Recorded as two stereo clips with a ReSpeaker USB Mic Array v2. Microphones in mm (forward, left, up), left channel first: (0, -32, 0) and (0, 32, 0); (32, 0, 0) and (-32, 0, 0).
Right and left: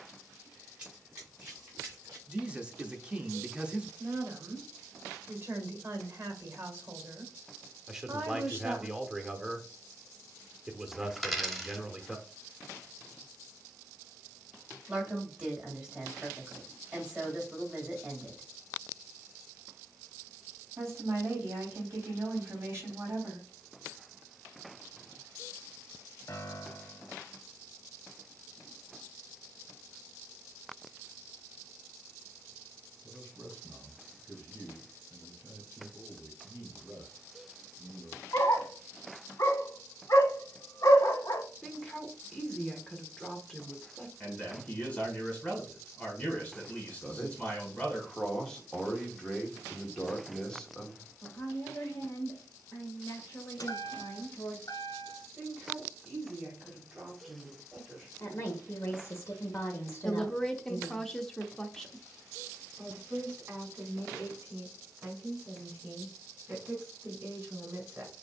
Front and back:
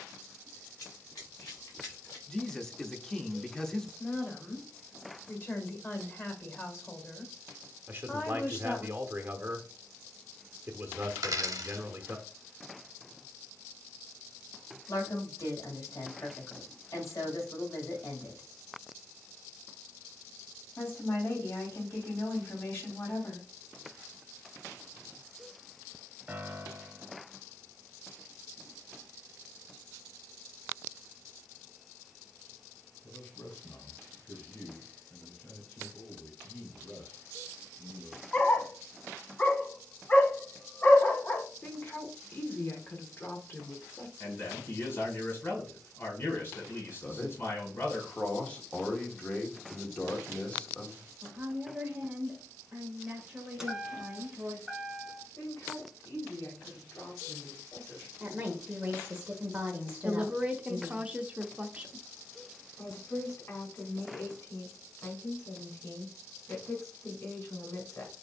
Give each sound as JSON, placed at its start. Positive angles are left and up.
{"t": 0.8, "sound": "running footsteps", "azimuth_deg": 20, "distance_m": 3.0}
{"t": 2.3, "sound": "a man speaking", "azimuth_deg": 60, "distance_m": 0.7}
{"t": 4.0, "sound": "a woman speaking", "azimuth_deg": 50, "distance_m": 1.8}
{"t": 7.9, "sound": "a man speaking", "azimuth_deg": 165, "distance_m": 0.9}
{"t": 11.2, "sound": "a dropped coin", "azimuth_deg": -175, "distance_m": 0.9}
{"t": 14.9, "sound": "a woman speaking", "azimuth_deg": 20, "distance_m": 2.0}
{"t": 20.8, "sound": "a woman speaking", "azimuth_deg": 40, "distance_m": 3.5}
{"t": 26.3, "sound": "a piano", "azimuth_deg": -120, "distance_m": 0.5}
{"t": 33.0, "sound": "a man speaking", "azimuth_deg": 55, "distance_m": 2.0}
{"t": 38.3, "sound": "a dog barking", "azimuth_deg": -65, "distance_m": 0.7}
{"t": 41.6, "sound": "a woman speaking", "azimuth_deg": -15, "distance_m": 1.1}
{"t": 44.2, "sound": "a man speaking", "azimuth_deg": -30, "distance_m": 2.0}
{"t": 47.0, "sound": "a man speaking", "azimuth_deg": -25, "distance_m": 1.1}
{"t": 51.2, "sound": "a woman speaking", "azimuth_deg": -105, "distance_m": 1.8}
{"t": 53.6, "sound": "a chime", "azimuth_deg": -100, "distance_m": 1.0}
{"t": 55.4, "sound": "a woman speaking", "azimuth_deg": 20, "distance_m": 3.0}
{"t": 58.2, "sound": "a woman speaking", "azimuth_deg": -115, "distance_m": 1.2}
{"t": 60.0, "sound": "a woman speaking", "azimuth_deg": -155, "distance_m": 0.7}
{"t": 62.8, "sound": "a woman speaking", "azimuth_deg": 40, "distance_m": 3.0}